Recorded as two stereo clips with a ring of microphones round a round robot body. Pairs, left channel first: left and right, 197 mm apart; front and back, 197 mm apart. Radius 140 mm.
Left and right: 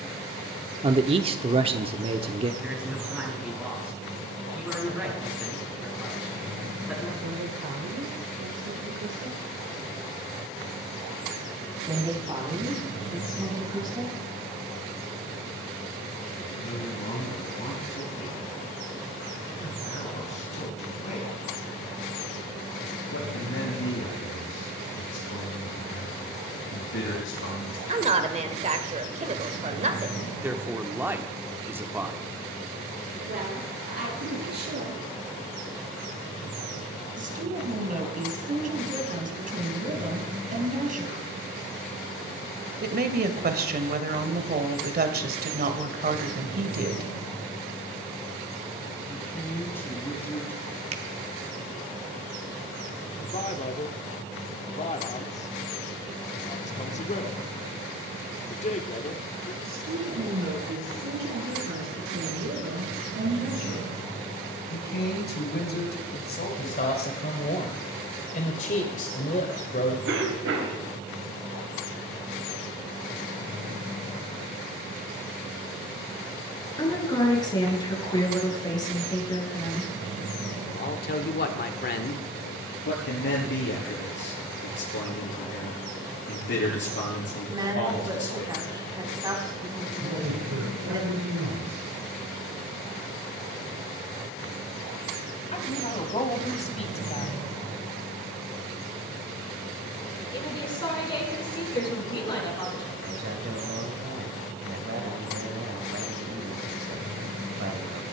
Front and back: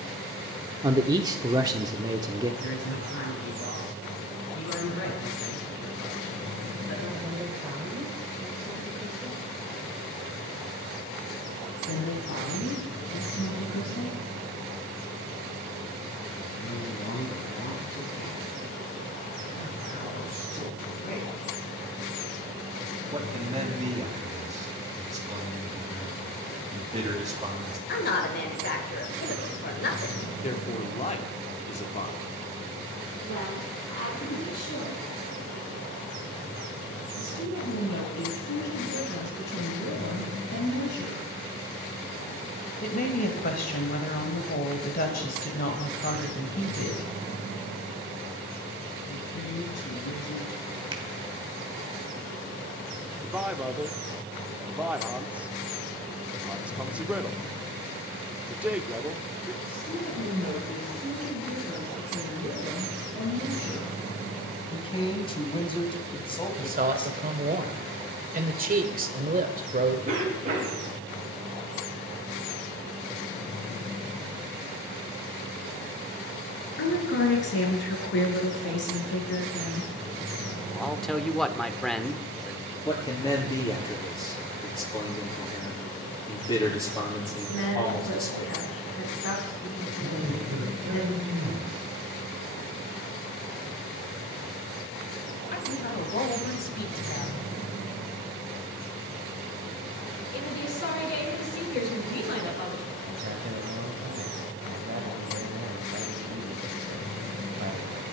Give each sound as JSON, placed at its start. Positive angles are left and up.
{"t": 0.8, "sound": "a man speaking", "azimuth_deg": -125, "distance_m": 0.9}
{"t": 2.6, "sound": "a man speaking", "azimuth_deg": -5, "distance_m": 6.5}
{"t": 7.2, "sound": "a woman speaking", "azimuth_deg": -95, "distance_m": 1.9}
{"t": 11.9, "sound": "a woman speaking", "azimuth_deg": -25, "distance_m": 4.5}
{"t": 16.4, "sound": "a man speaking", "azimuth_deg": 35, "distance_m": 5.5}
{"t": 23.1, "sound": "a man speaking", "azimuth_deg": 110, "distance_m": 3.5}
{"t": 27.9, "sound": "a woman speaking", "azimuth_deg": -40, "distance_m": 2.0}
{"t": 30.4, "sound": "a man speaking", "azimuth_deg": -20, "distance_m": 1.4}
{"t": 33.2, "sound": "a woman speaking", "azimuth_deg": -55, "distance_m": 7.5}
{"t": 37.2, "sound": "a woman speaking", "azimuth_deg": -45, "distance_m": 4.0}
{"t": 42.8, "sound": "a woman speaking", "azimuth_deg": -55, "distance_m": 2.0}
{"t": 49.1, "sound": "a man speaking", "azimuth_deg": 10, "distance_m": 4.0}
{"t": 50.9, "sound": "a finger snap", "azimuth_deg": -125, "distance_m": 1.1}
{"t": 53.2, "sound": "a man speaking", "azimuth_deg": 100, "distance_m": 1.1}
{"t": 59.6, "sound": "a woman speaking", "azimuth_deg": -80, "distance_m": 7.5}
{"t": 64.7, "sound": "a man speaking", "azimuth_deg": 60, "distance_m": 3.5}
{"t": 66.6, "sound": "a man speaking", "azimuth_deg": 145, "distance_m": 2.0}
{"t": 70.0, "sound": "a cough", "azimuth_deg": -120, "distance_m": 3.5}
{"t": 76.8, "sound": "a woman speaking", "azimuth_deg": 20, "distance_m": 6.0}
{"t": 80.7, "sound": "a man speaking", "azimuth_deg": 85, "distance_m": 1.4}
{"t": 82.8, "sound": "a man speaking", "azimuth_deg": 65, "distance_m": 8.5}
{"t": 87.5, "sound": "a woman speaking", "azimuth_deg": -20, "distance_m": 5.0}
{"t": 90.0, "sound": "a man speaking", "azimuth_deg": -130, "distance_m": 6.5}
{"t": 95.5, "sound": "a woman speaking", "azimuth_deg": 35, "distance_m": 3.0}
{"t": 100.3, "sound": "a woman speaking", "azimuth_deg": 25, "distance_m": 7.0}
{"t": 103.0, "sound": "a man speaking", "azimuth_deg": -135, "distance_m": 2.0}